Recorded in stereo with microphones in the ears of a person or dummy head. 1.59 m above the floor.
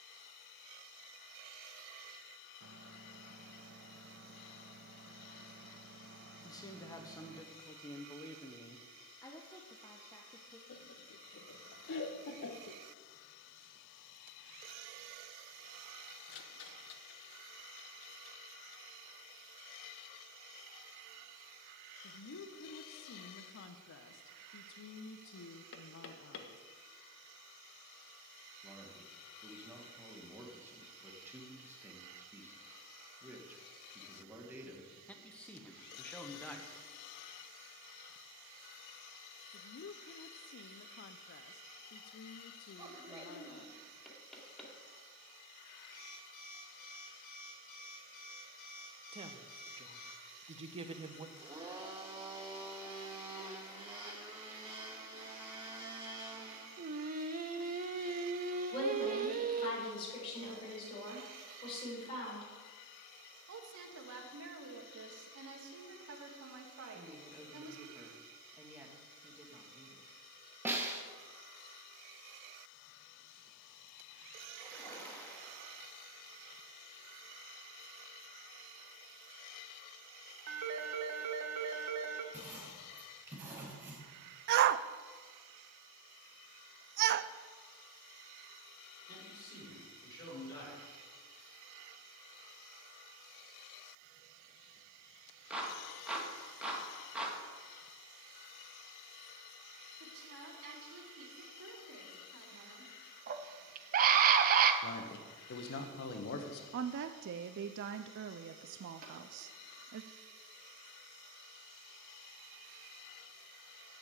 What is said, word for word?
You seem to have some difficulty in believing me. I will take the five stacks of paper. If you could have seen the contrast between you two in my eyes. Marley, it was not polymorphism, but two distinct species, which, because of our data, can't be seen to show in the diagram. If you could have seen the contrast between you two in my eyes. Tell me, John, did you give it him what? When the lady had the inscription over his door was soon found. Old Santa laughed merrily at this, and I soon recovered from my fright. He made it open to her, and yet he did not leave it. It was not polymorphism. On that day, they dined early at the small house. As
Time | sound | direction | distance
2.6 | a microwave | 70° right (ahead or behind) | 1.2 m
6.4 | a man speaking | 20° left (ahead or behind) | 1.2 m
9.2 | a woman speaking | 10° left (ahead or behind) | 1.0 m
10.7 | laughter | 60° left (ahead or behind) | 0.9 m
16.3 | a rattle | 60° left (ahead or behind) | 0.9 m
22.0 | a woman speaking | 75° left (ahead or behind) | 0.9 m
25.7 | knocking | 55° left (ahead or behind) | 1.2 m
28.6 | a man speaking | 15° right (ahead or behind) | 1.9 m
35.1 | a man speaking | 10° left (ahead or behind) | 1.3 m
39.5 | a woman speaking | 65° left (ahead or behind) | 0.7 m
42.7 | a woman speaking | 10° right (ahead or behind) | 3 m
44.0 | knocking | 5° right (ahead or behind) | 2 m
45.9 | an alarm clock | 45° left (ahead or behind) | 5 m
49.1 | a woman speaking | 25° right (ahead or behind) | 1.0 m
51.4 | a blender | 20° right (ahead or behind) | 3 m
56.8 | singing | 40° right (ahead or behind) | 0.6 m
58.7 | a woman speaking | 30° left (ahead or behind) | 6 m
63.5 | a woman speaking | 75° right (ahead or behind) | 2 m
66.9 | a woman speaking | 15° right (ahead or behind) | 2 m
70.7 | a snare drum | 15° right (ahead or behind) | 1.7 m
74.5 | a splash | 10° left (ahead or behind) | 2.5 m
80.5 | a phone ringing | 50° right (ahead or behind) | 1.5 m
82.3 | writing | 15° right (ahead or behind) | 3.5 m
84.5 | a shout | 55° right (ahead or behind) | 0.5 m
89.1 | a man speaking | 15° left (ahead or behind) | 6.5 m
95.5 | a clap | 10° right (ahead or behind) | 1.9 m
100.0 | a woman speaking | 85° right | 3 m
103.3 | a scream | 55° right (ahead or behind) | 1.2 m
104.8 | a man speaking | 65° left (ahead or behind) | 1.3 m
106.7 | a woman speaking | 60° right (ahead or behind) | 0.5 m
109.0 | tapping | 50° right (ahead or behind) | 3 m